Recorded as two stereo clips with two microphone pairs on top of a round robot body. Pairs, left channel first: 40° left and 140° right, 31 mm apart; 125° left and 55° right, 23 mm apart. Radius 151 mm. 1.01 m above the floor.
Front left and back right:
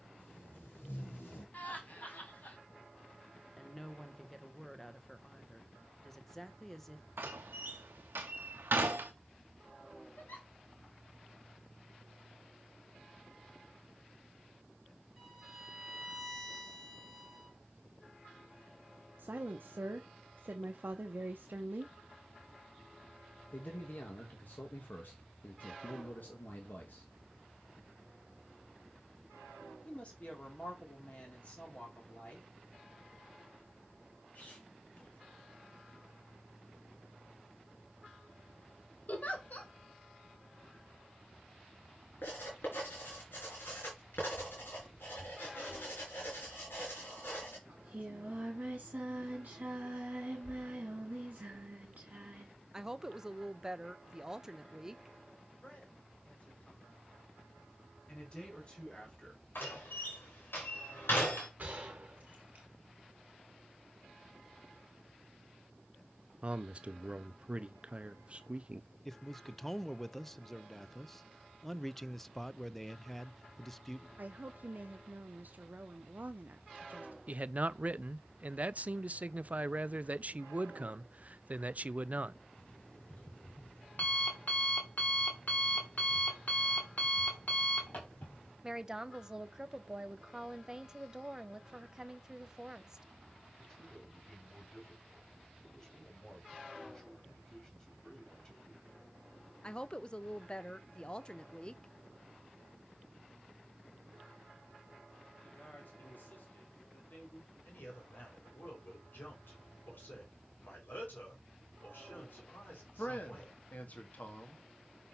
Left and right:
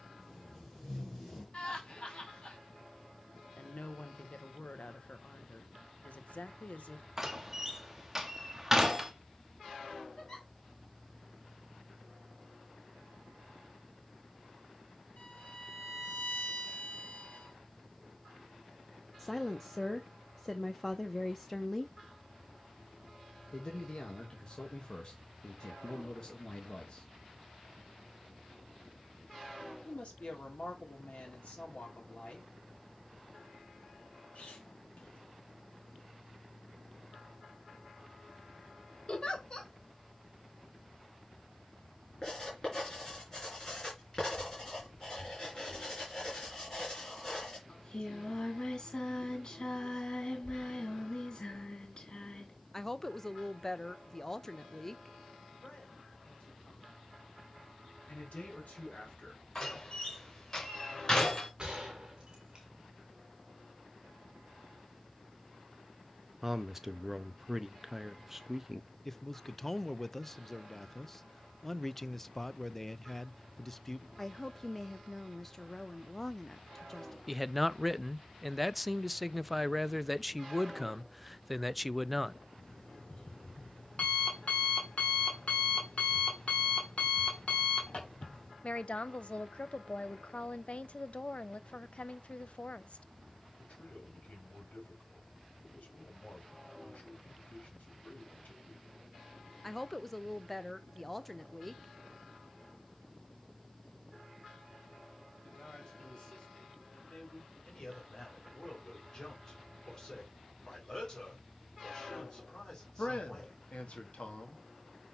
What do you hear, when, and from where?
0.2 s tape being pulled: 30° left, 1.9 m
1.5 s laughter: 75° left, 2.5 m
3.6 s a woman speaking: 120° left, 1.0 m
7.2 s a door slam: 135° right, 0.5 m
10.2 s a giggle: 60° left, 2 m
15.2 s a violin: 130° left, 1.9 m
19.2 s a woman speaking: 165° right, 0.7 m
23.5 s a man speaking: 60° left, 1.7 m
29.9 s a woman speaking: 90° left, 3.5 m
34.4 s a squeak: 85° left, 1.8 m
39.1 s a giggle: 70° left, 1.9 m
42.2 s writing: 45° left, 4 m
47.7 s singing: straight behind, 2 m
52.7 s a woman speaking: 145° left, 0.6 m
55.6 s a man speaking: 90° left, 4.5 m
58.1 s a man speaking: 100° left, 4 m
59.5 s a door slam: 50° left, 3 m
61.6 s a gunshot: 105° right, 0.9 m
66.4 s a man speaking: 140° right, 0.7 m
69.0 s a man speaking: 85° left, 0.6 m
74.2 s a woman speaking: 170° right, 0.6 m
77.3 s a man speaking: 160° right, 0.6 m
82.6 s an alarm clock: 80° left, 2.5 m
88.6 s a woman speaking: 145° left, 0.8 m
93.6 s a man speaking: 110° left, 3 m
99.6 s a woman speaking: 50° left, 0.6 m
105.4 s a man speaking: 65° left, 3 m
107.7 s a man speaking: 55° left, 4 m
113.0 s a man speaking: 80° left, 1.6 m